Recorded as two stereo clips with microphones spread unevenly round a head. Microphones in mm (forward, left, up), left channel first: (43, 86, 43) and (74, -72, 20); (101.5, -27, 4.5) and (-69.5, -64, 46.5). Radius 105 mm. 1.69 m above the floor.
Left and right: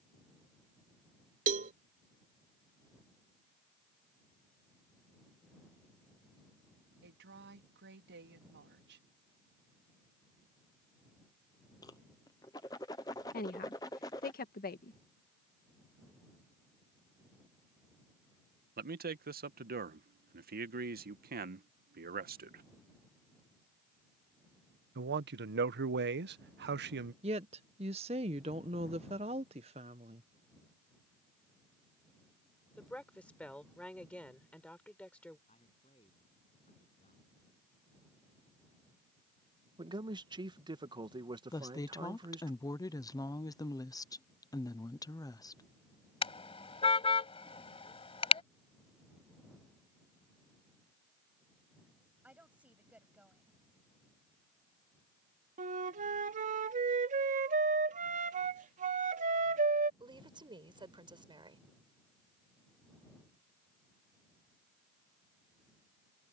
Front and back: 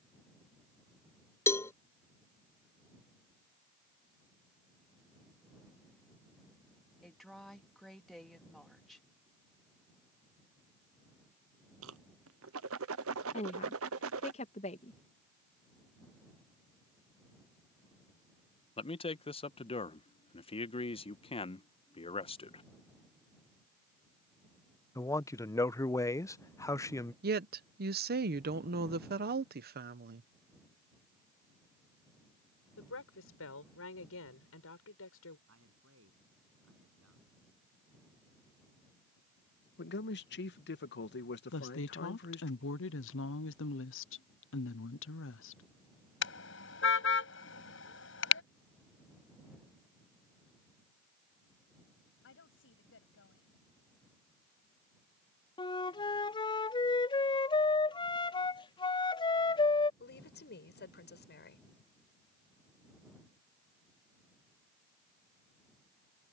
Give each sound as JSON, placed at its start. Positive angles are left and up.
{"t": 1.5, "sound": "a cowbell", "azimuth_deg": -75}
{"t": 7.0, "sound": "a woman speaking", "azimuth_deg": -80}
{"t": 11.8, "sound": "a whoosh", "azimuth_deg": 175}
{"t": 13.3, "sound": "a woman speaking", "azimuth_deg": 70}
{"t": 18.8, "sound": "a man speaking", "azimuth_deg": -50}
{"t": 24.9, "sound": "a man speaking", "azimuth_deg": -65}
{"t": 27.2, "sound": "a woman speaking", "azimuth_deg": -145}
{"t": 32.8, "sound": "a woman speaking", "azimuth_deg": 20}
{"t": 35.5, "sound": "a man speaking", "azimuth_deg": 165}
{"t": 39.8, "sound": "a man speaking", "azimuth_deg": -15}
{"t": 41.5, "sound": "a woman speaking", "azimuth_deg": 30}
{"t": 46.2, "sound": "a car horn", "azimuth_deg": 50}
{"t": 52.2, "sound": "a woman speaking", "azimuth_deg": 5}
{"t": 55.6, "sound": "a flute", "azimuth_deg": -55}
{"t": 60.0, "sound": "a woman speaking", "azimuth_deg": -15}